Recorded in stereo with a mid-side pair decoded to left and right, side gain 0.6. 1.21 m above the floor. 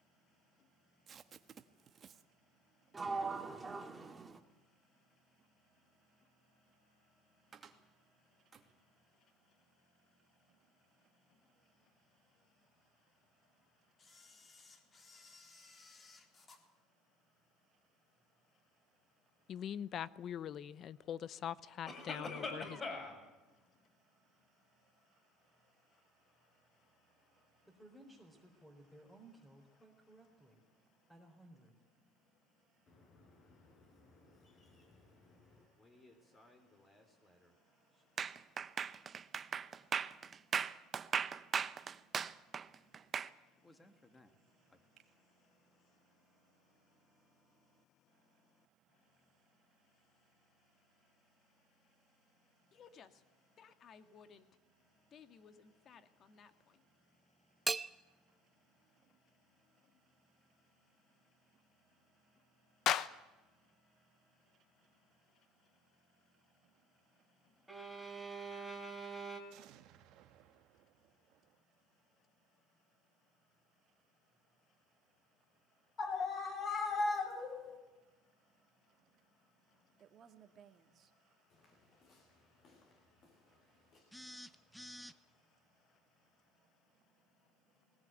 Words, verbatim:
He leaned back wearily and pulled a soft hat down over his... The provincials reported their own killed quite correctly, at a hundred. When he had signed the last letter... What was after that? Just, that I wouldn't. Davy was emphatic on that point. It wasn't abeyance.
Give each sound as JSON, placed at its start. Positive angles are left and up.
{"t": 1.1, "sound": "tape being pulled", "azimuth_deg": -40, "distance_m": 1.2}
{"t": 2.9, "sound": "a sliding door", "azimuth_deg": -20, "distance_m": 1.9}
{"t": 7.5, "sound": "a cupboard door", "azimuth_deg": -30, "distance_m": 2.5}
{"t": 14.0, "sound": "a camera shutter", "azimuth_deg": 30, "distance_m": 3.5}
{"t": 19.5, "sound": "a woman speaking", "azimuth_deg": 50, "distance_m": 0.7}
{"t": 21.9, "sound": "a cough", "azimuth_deg": 30, "distance_m": 8.0}
{"t": 27.7, "sound": "a woman speaking", "azimuth_deg": 5, "distance_m": 4.0}
{"t": 32.9, "sound": "a bird", "azimuth_deg": 45, "distance_m": 6.0}
{"t": 35.8, "sound": "a man speaking", "azimuth_deg": 25, "distance_m": 3.5}
{"t": 38.2, "sound": "a clap", "azimuth_deg": -35, "distance_m": 0.8}
{"t": 43.6, "sound": "a man speaking", "azimuth_deg": 15, "distance_m": 2.5}
{"t": 45.0, "sound": "a finger snap", "azimuth_deg": -50, "distance_m": 3.5}
{"t": 52.7, "sound": "a woman speaking", "azimuth_deg": 45, "distance_m": 1.9}
{"t": 57.7, "sound": "a bell", "azimuth_deg": -20, "distance_m": 0.7}
{"t": 62.9, "sound": "a clap", "azimuth_deg": 55, "distance_m": 0.9}
{"t": 67.7, "sound": "a violin", "azimuth_deg": -5, "distance_m": 3.5}
{"t": 69.5, "sound": "an explosion", "azimuth_deg": -65, "distance_m": 1.3}
{"t": 76.0, "sound": "a scream", "azimuth_deg": 40, "distance_m": 7.0}
{"t": 80.0, "sound": "a woman speaking", "azimuth_deg": -45, "distance_m": 2.0}
{"t": 81.5, "sound": "footsteps", "azimuth_deg": 50, "distance_m": 7.0}
{"t": 84.1, "sound": "a phone buzzing", "azimuth_deg": 0, "distance_m": 1.0}